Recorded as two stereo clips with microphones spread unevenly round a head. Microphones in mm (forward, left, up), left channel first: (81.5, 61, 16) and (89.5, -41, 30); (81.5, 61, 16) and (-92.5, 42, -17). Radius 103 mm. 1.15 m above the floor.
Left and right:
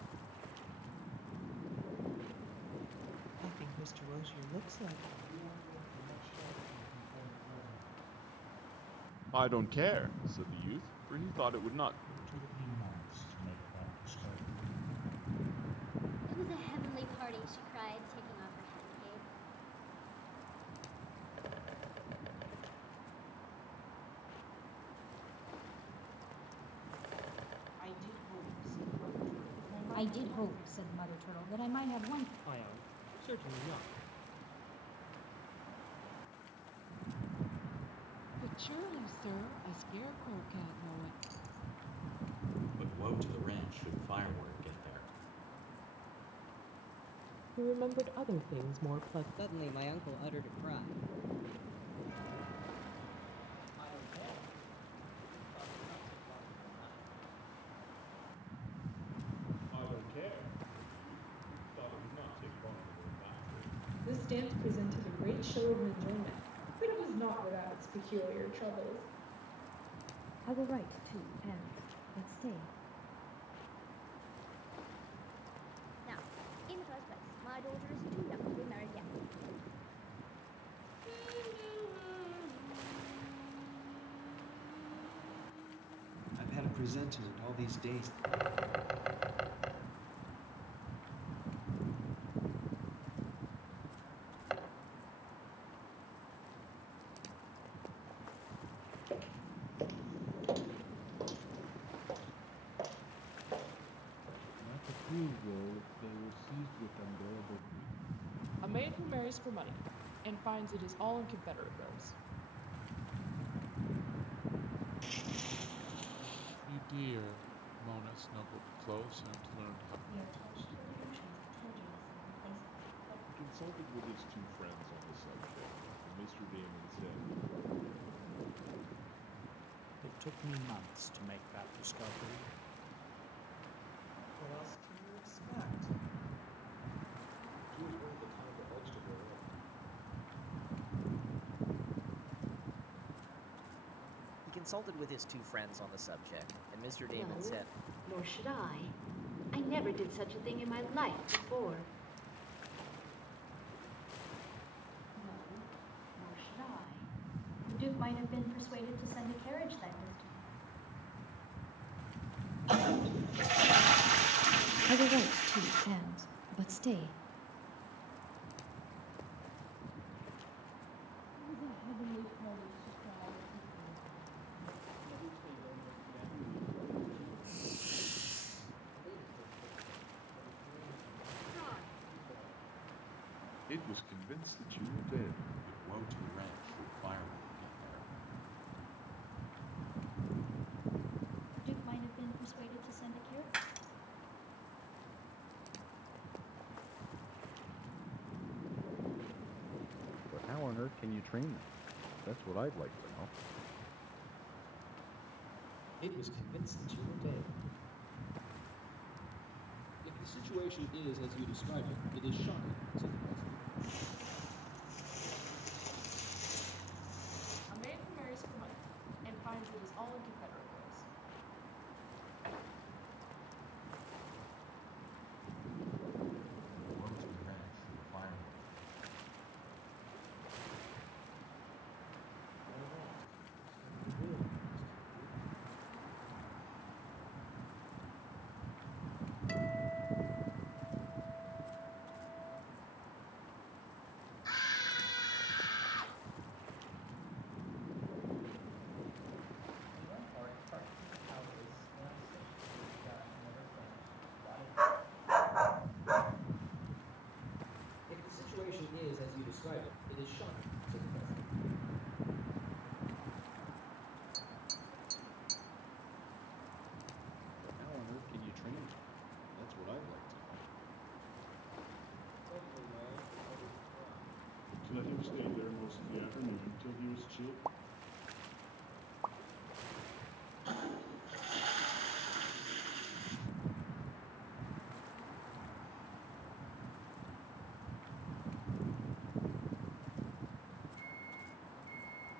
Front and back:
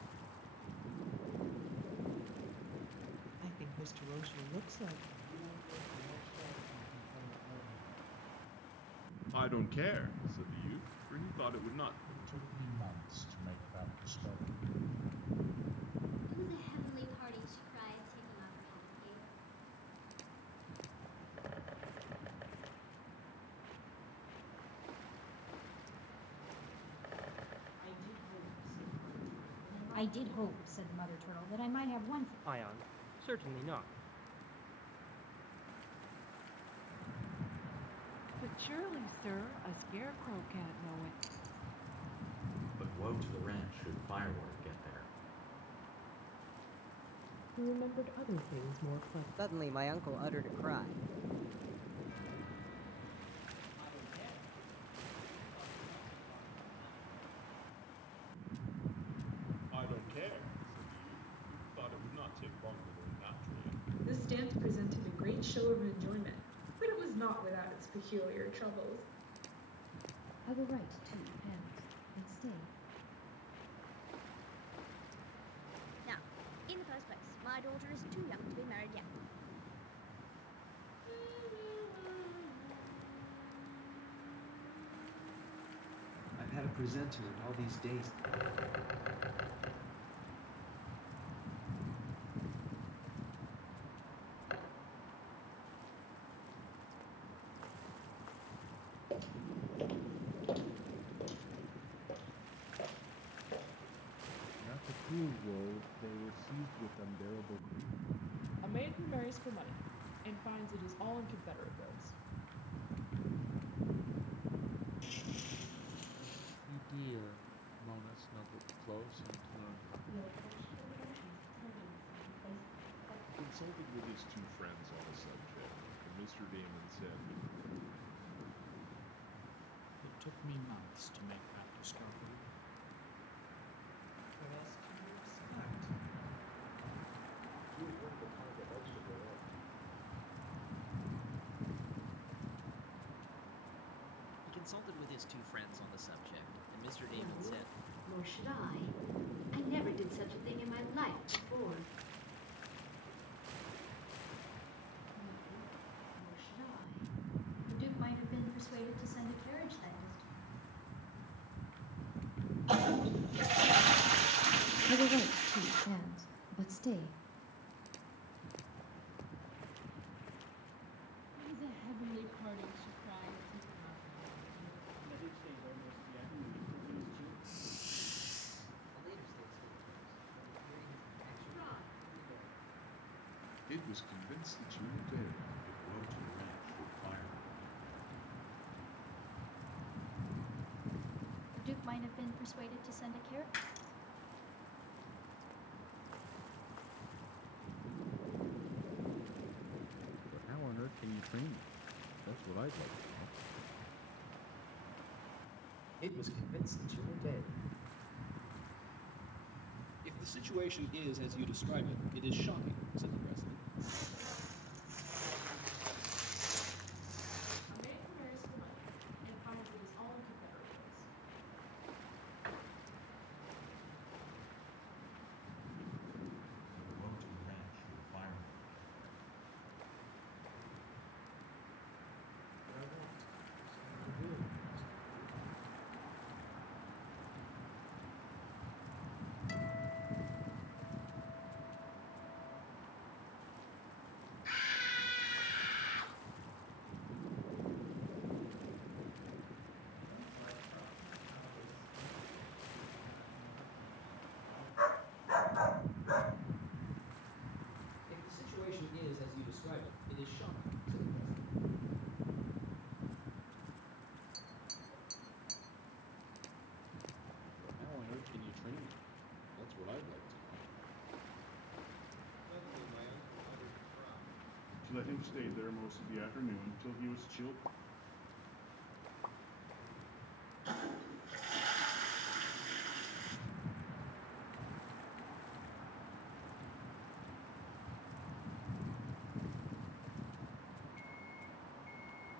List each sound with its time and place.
3.4 s a woman speaking: 120° right, 1.3 m
5.1 s a man speaking: 105° right, 7.5 m
9.3 s a man speaking: 35° right, 0.7 m
12.1 s a man speaking: 120° left, 6 m
16.3 s a woman speaking: 5° right, 3.5 m
21.4 s a bird: 90° right, 1.9 m
27.8 s a woman speaking: 10° left, 9.5 m
29.9 s a woman speaking: 65° left, 1.6 m
32.5 s a man speaking: 105° left, 0.8 m
38.4 s a woman speaking: 90° left, 1.0 m
41.2 s scissors: 130° right, 3 m
42.8 s a man speaking: 80° right, 4.5 m
47.6 s a woman speaking: 45° right, 0.8 m
49.4 s a man speaking: 115° left, 0.6 m
52.0 s a chime: 30° left, 8 m
53.8 s a man speaking: 45° left, 7 m
59.7 s a man speaking: 135° left, 5 m
64.0 s a woman speaking: 130° right, 5 m
70.4 s a woman speaking: 20° left, 1.7 m
76.0 s a woman speaking: straight behind, 0.7 m
81.0 s singing: straight ahead, 4 m
86.4 s a man speaking: 85° right, 3 m
88.2 s a bird: straight ahead, 4.5 m
99.1 s footsteps: 125° right, 1.2 m; by 104.5 s 35° right, 6 m
104.6 s a man speaking: 80° left, 1.0 m
108.6 s a woman speaking: 60° right, 1.4 m
115.0 s footsteps: straight ahead, 1.6 m; by 116.6 s 15° left, 2 m
116.7 s a man speaking: 65° right, 0.6 m
120.1 s a woman speaking: 75° right, 7.5 m
123.3 s a man speaking: 135° right, 0.8 m
130.0 s a man speaking: 20° right, 1.1 m
134.4 s a woman speaking: 35° left, 4.5 m
137.7 s a man speaking: 80° right, 4.5 m
144.5 s a man speaking: 20° right, 0.7 m
147.1 s a woman speaking: 15° left, 4.5 m
151.3 s a thud: 30° right, 0.5 m
155.2 s a woman speaking: 20° left, 9 m
157.7 s a woman speaking: 20° left, 7.5 m
162.7 s a toilet flushing: 110° right, 1.1 m
164.9 s a woman speaking: 70° right, 1.7 m
171.3 s a woman speaking: 150° left, 5.5 m
175.0 s a man speaking: 135° right, 2 m
177.4 s a hiss: 15° right, 10 m
178.9 s a man speaking: 160° left, 4 m
181.5 s a woman speaking: 15° left, 4.5 m
183.7 s a man speaking: 25° left, 2 m
185.7 s a man speaking: 55° right, 2.5 m
191.6 s a woman speaking: 95° left, 2.5 m
193.5 s breaking glass: 5° right, 4 m
200.3 s a man speaking: 25° left, 0.6 m
206.0 s a man speaking: 85° left, 4 m
210.0 s a man speaking: 145° left, 3 m
213.8 s footsteps: 115° left, 5.5 m; by 217.6 s 85° left, 4.5 m
217.7 s a woman speaking: 5° left, 9 m
222.4 s a door slam: 130° right, 5 m
226.8 s a man speaking: 50° left, 7 m
232.7 s a man speaking: 135° right, 4.5 m
239.5 s a guitar: 15° left, 3 m
244.4 s a scream: 45° left, 5.5 m
249.9 s a man speaking: 20° right, 7.5 m
254.8 s a dog barking: 5° right, 3 m
258.1 s a man speaking: 30° left, 4.5 m
264.3 s tapping: 80° right, 1.2 m
267.6 s a man speaking: 110° right, 1.9 m
272.5 s a man speaking: 165° right, 5.5 m
274.8 s a man speaking: 85° left, 2 m
277.6 s a pop: 30° right, 0.8 m
280.6 s a toilet flushing: 115° right, 2.5 m
291.0 s a microwave: 50° left, 9.5 m